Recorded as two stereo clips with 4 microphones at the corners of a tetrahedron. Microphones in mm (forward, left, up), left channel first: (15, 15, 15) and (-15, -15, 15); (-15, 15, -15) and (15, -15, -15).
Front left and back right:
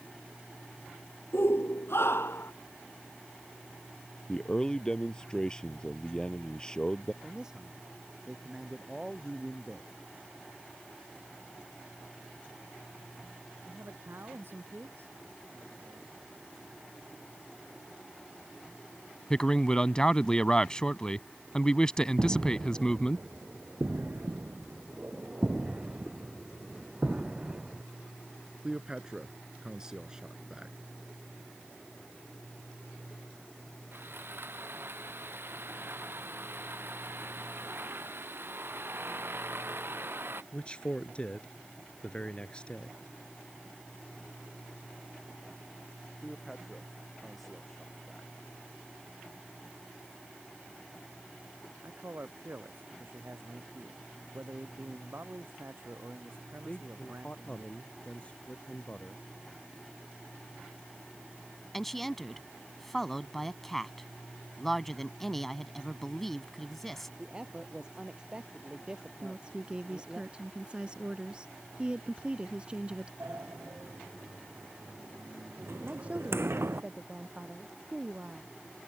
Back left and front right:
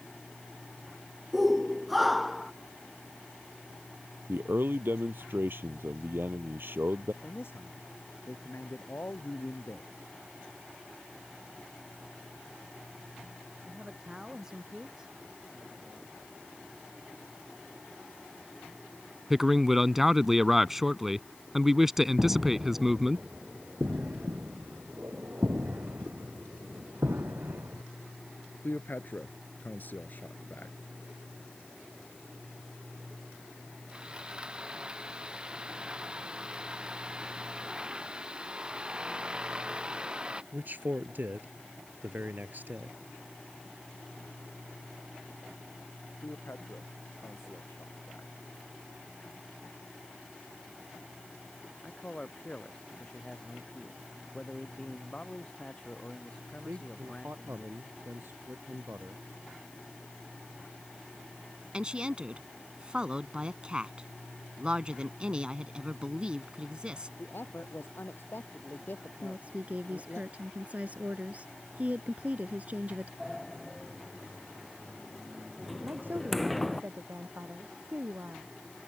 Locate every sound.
1.3 s a shout: 45° left
4.3 s a man speaking: 25° right
7.2 s a man speaking: 150° left
13.6 s a man speaking: 115° right
19.3 s a man speaking: 25° left
22.2 s footsteps: 120° right; by 27.8 s 65° right
28.6 s a man speaking: 155° left
33.9 s sawing: 110° right
40.5 s a man speaking: 15° right
46.2 s a man speaking: 130° left
51.8 s a man speaking: 160° right
56.6 s a man speaking: 15° right
61.7 s a woman speaking: 30° right
67.2 s a woman speaking: 160° left
69.2 s a woman speaking: 80° right
73.2 s a sliding door: 135° right
75.8 s a woman speaking: 75° right